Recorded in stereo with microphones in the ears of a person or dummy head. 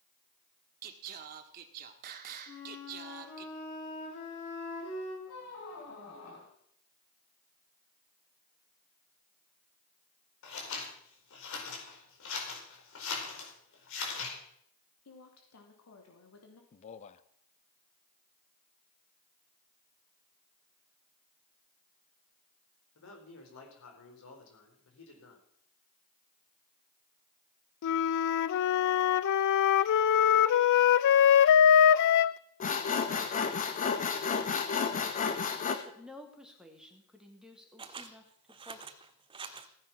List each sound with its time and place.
0.8 s singing: 45° right (ahead or behind), 1.3 m
2.5 s a flute: 75° left (ahead or behind), 8 m
5.2 s a squeak: 80° left, 4.5 m
10.4 s scissors: 70° left (ahead or behind), 4.5 m
15.1 s a woman speaking: 75° left (ahead or behind), 2.5 m
16.7 s a man speaking: 35° left (ahead or behind), 0.7 m
22.9 s a man speaking: 80° left, 4 m
27.8 s a flute: 65° left (ahead or behind), 0.6 m
32.6 s sawing: 40° left (ahead or behind), 1.5 m
35.9 s a woman speaking: 5° right (ahead or behind), 2.5 m
37.8 s scissors: 25° right (ahead or behind), 1.0 m